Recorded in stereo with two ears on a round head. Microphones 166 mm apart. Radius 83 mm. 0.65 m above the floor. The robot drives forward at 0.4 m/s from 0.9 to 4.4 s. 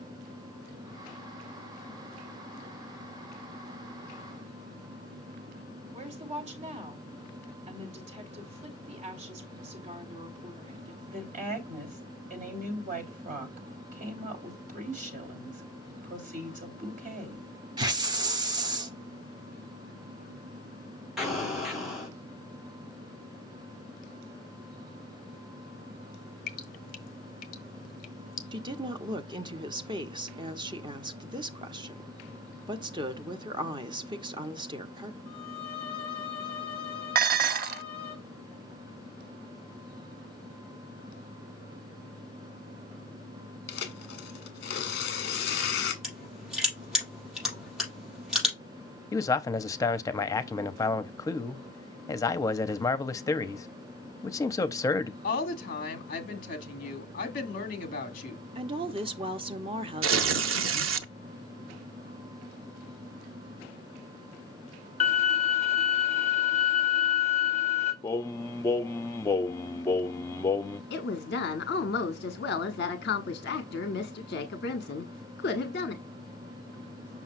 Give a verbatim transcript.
Where's the watch now? And the detective flicked the ashes from the cigar the reporter had given. Then Agnes, in a new white frock, came up with three shillings, proceeds of bouquet. She did not look into his face as she asked this question, but stood with her eyes fixed on the stair carpet. He was often as astonished at my acumen in following a clue as I was at his marvelous theories, which seemed so absurd. All the time I've been touching you, I've been learning about you. And all this while Sir Morehouse... Boom, boom, boom, boom, boom. It was done almost as well as that accomplished actor, Mister Jacob Remsen, could have done it.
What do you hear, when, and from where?
5.9 s a woman speaking: 40° right (ahead or behind), 2.5 m
11.1 s a woman speaking: 45° right (ahead or behind), 3 m
17.8 s a hiss: 20° right (ahead or behind), 0.7 m
21.2 s an explosion: centre (ahead or behind), 4.5 m
26.5 s dripping: 45° left (ahead or behind), 1.5 m
28.5 s a woman speaking: 25° right (ahead or behind), 0.8 m
35.3 s a violin: 55° left (ahead or behind), 2.5 m
37.1 s dishes clattering: 50° right (ahead or behind), 0.6 m
43.7 s tearing paper: 60° left (ahead or behind), 1.7 m
46.0 s crushing: centre (ahead or behind), 5 m
49.1 s a man speaking: 20° left (ahead or behind), 0.5 m
55.2 s a woman speaking: 50° left (ahead or behind), 1.7 m
58.5 s a woman speaking: 30° right (ahead or behind), 0.7 m
60.0 s tearing paper: 80° right, 0.9 m
65.0 s a violin: 35° left (ahead or behind), 1.6 m
68.0 s singing: 15° left (ahead or behind), 0.6 m
70.9 s a woman speaking: 60° left (ahead or behind), 1.1 m